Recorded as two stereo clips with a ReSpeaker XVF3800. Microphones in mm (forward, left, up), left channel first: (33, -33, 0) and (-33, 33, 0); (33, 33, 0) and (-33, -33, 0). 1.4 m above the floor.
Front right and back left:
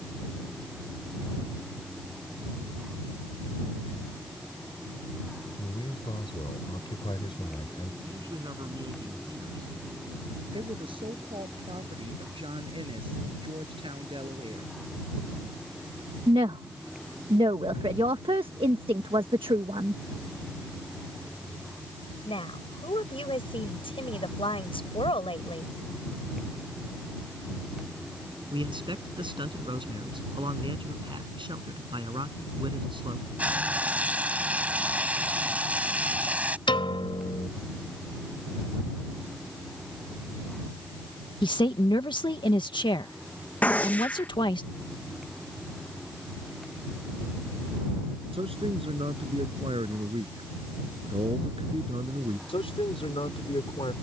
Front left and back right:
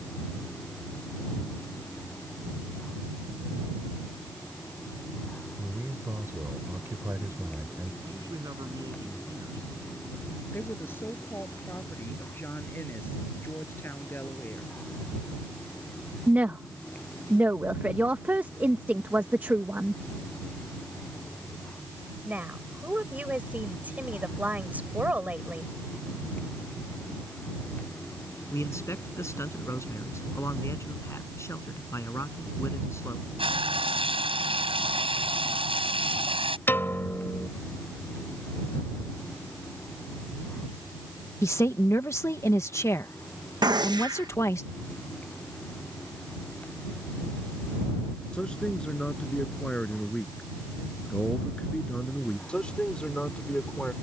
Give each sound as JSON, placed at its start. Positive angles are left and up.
{"t": 5.6, "sound": "a man speaking", "azimuth_deg": -70}
{"t": 8.0, "sound": "a man speaking", "azimuth_deg": 175}
{"t": 10.5, "sound": "a woman speaking", "azimuth_deg": 110}
{"t": 16.3, "sound": "a woman speaking", "azimuth_deg": 155}
{"t": 22.2, "sound": "a woman speaking", "azimuth_deg": -60}
{"t": 28.5, "sound": "a man speaking", "azimuth_deg": 105}
{"t": 33.4, "sound": "frying", "azimuth_deg": -150}
{"t": 36.7, "sound": "a piano", "azimuth_deg": -20}
{"t": 41.4, "sound": "a woman speaking", "azimuth_deg": -15}
{"t": 43.6, "sound": "a gunshot", "azimuth_deg": -115}
{"t": 48.3, "sound": "a man speaking", "azimuth_deg": 125}
{"t": 52.5, "sound": "a man speaking", "azimuth_deg": -35}